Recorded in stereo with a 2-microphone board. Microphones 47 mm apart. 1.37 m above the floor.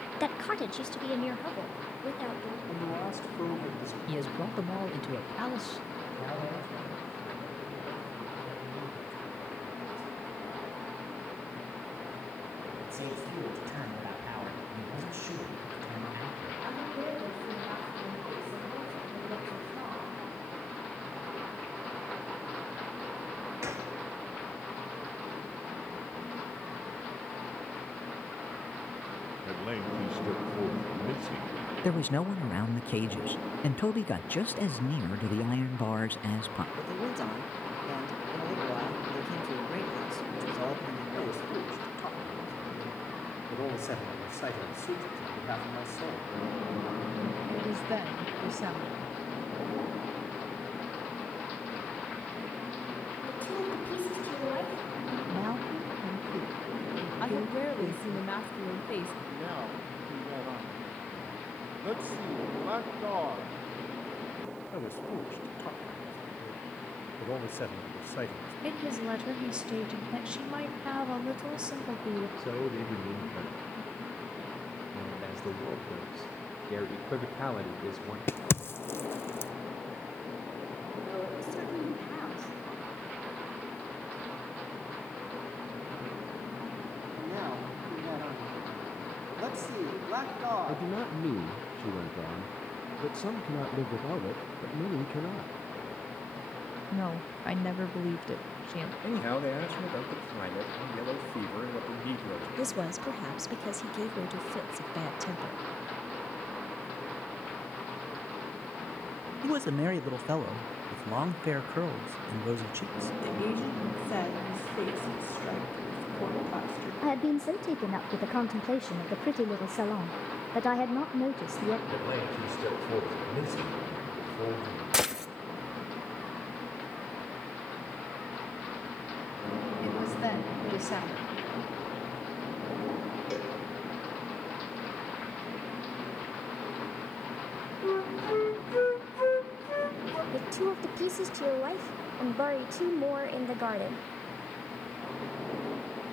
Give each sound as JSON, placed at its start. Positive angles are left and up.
{"t": 0.2, "sound": "a woman speaking", "side_deg": 5, "distance_m": 0.5}
{"t": 2.7, "sound": "a man speaking", "side_deg": 70, "distance_m": 4.0}
{"t": 4.1, "sound": "a man speaking", "side_deg": 5, "distance_m": 1.0}
{"t": 6.0, "sound": "a man speaking", "side_deg": 60, "distance_m": 9.0}
{"t": 12.8, "sound": "a man speaking", "side_deg": -65, "distance_m": 8.0}
{"t": 16.6, "sound": "a woman speaking", "side_deg": -50, "distance_m": 10.0}
{"t": 23.6, "sound": "a gunshot", "side_deg": -80, "distance_m": 2.0}
{"t": 29.4, "sound": "a man speaking", "side_deg": -20, "distance_m": 0.7}
{"t": 31.8, "sound": "a man speaking", "side_deg": 40, "distance_m": 0.5}
{"t": 36.8, "sound": "a man speaking", "side_deg": 10, "distance_m": 2.0}
{"t": 41.1, "sound": "a man speaking", "side_deg": 70, "distance_m": 4.0}
{"t": 47.5, "sound": "a woman speaking", "side_deg": -75, "distance_m": 2.0}
{"t": 53.2, "sound": "a woman speaking", "side_deg": 35, "distance_m": 9.0}
{"t": 55.3, "sound": "a woman speaking", "side_deg": -80, "distance_m": 1.0}
{"t": 57.2, "sound": "a woman speaking", "side_deg": 35, "distance_m": 1.3}
{"t": 59.2, "sound": "a man speaking", "side_deg": -40, "distance_m": 2.0}
{"t": 64.7, "sound": "a man speaking", "side_deg": 50, "distance_m": 1.1}
{"t": 68.6, "sound": "a woman speaking", "side_deg": -20, "distance_m": 1.8}
{"t": 72.4, "sound": "a man speaking", "side_deg": 10, "distance_m": 1.5}
{"t": 78.3, "sound": "a crack", "side_deg": 55, "distance_m": 0.6}
{"t": 81.0, "sound": "a woman speaking", "side_deg": 15, "distance_m": 4.5}
{"t": 87.2, "sound": "a man speaking", "side_deg": -75, "distance_m": 3.5}
{"t": 90.7, "sound": "a man speaking", "side_deg": 20, "distance_m": 0.7}
{"t": 96.9, "sound": "a woman speaking", "side_deg": 20, "distance_m": 0.5}
{"t": 99.0, "sound": "a man speaking", "side_deg": 55, "distance_m": 1.9}
{"t": 102.6, "sound": "a woman speaking", "side_deg": -5, "distance_m": 1.0}
{"t": 109.4, "sound": "a man speaking", "side_deg": -60, "distance_m": 1.0}
{"t": 113.2, "sound": "a woman speaking", "side_deg": 45, "distance_m": 3.0}
{"t": 117.0, "sound": "a woman speaking", "side_deg": 10, "distance_m": 0.8}
{"t": 121.9, "sound": "a man speaking", "side_deg": 85, "distance_m": 7.0}
{"t": 124.9, "sound": "a gunshot", "side_deg": -10, "distance_m": 0.8}
{"t": 129.8, "sound": "a woman speaking", "side_deg": 85, "distance_m": 3.5}
{"t": 133.3, "sound": "a cowbell", "side_deg": -5, "distance_m": 5.0}
{"t": 137.8, "sound": "a flute", "side_deg": 55, "distance_m": 1.1}
{"t": 140.3, "sound": "a woman speaking", "side_deg": -80, "distance_m": 1.1}